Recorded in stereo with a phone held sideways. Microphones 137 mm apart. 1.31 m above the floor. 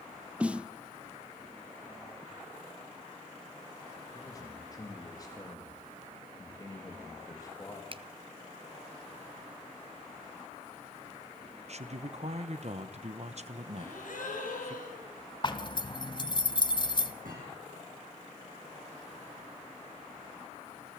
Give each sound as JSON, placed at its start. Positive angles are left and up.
{"t": 0.4, "sound": "a snare drum", "side_deg": -10, "distance_m": 0.5}
{"t": 4.2, "sound": "a man speaking", "side_deg": 25, "distance_m": 2.5}
{"t": 7.9, "sound": "a finger snap", "side_deg": -40, "distance_m": 0.6}
{"t": 11.7, "sound": "a man speaking", "side_deg": -50, "distance_m": 1.0}
{"t": 13.8, "sound": "a gasp", "side_deg": 75, "distance_m": 5.0}
{"t": 15.4, "sound": "a zipper", "side_deg": 35, "distance_m": 1.3}
{"t": 17.2, "sound": "a thud", "side_deg": -80, "distance_m": 9.0}